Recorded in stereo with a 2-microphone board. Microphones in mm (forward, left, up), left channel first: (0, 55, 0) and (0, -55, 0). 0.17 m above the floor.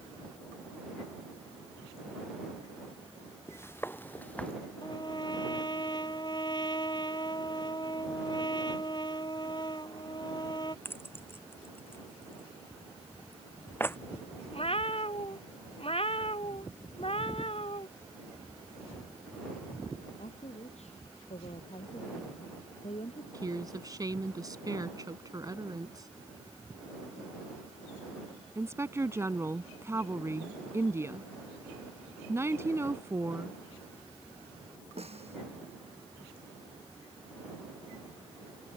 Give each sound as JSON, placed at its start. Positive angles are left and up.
{"t": 3.5, "sound": "footsteps", "side_deg": 25}
{"t": 4.8, "sound": "a trumpet", "side_deg": 40}
{"t": 10.8, "sound": "keys jangling", "side_deg": 20}
{"t": 14.5, "sound": "a cat meowing", "side_deg": 55}
{"t": 20.2, "sound": "a woman speaking", "side_deg": 75}
{"t": 23.3, "sound": "a woman speaking", "side_deg": -35}
{"t": 28.6, "sound": "a woman speaking", "side_deg": -25}
{"t": 35.0, "sound": "a snare drum", "side_deg": -65}